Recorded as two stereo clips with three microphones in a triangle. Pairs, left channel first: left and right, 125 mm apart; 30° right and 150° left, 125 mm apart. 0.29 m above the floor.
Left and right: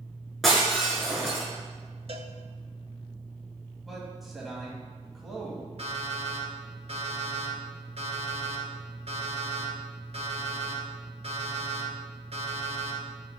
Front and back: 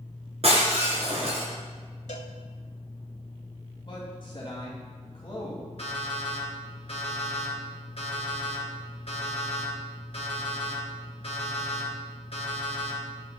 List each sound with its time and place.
0.4 s breaking glass: straight behind, 2 m
2.1 s a cowbell: 55° right, 0.6 m
3.9 s a man speaking: straight ahead, 1.7 m
5.8 s an alarm clock: 60° right, 2 m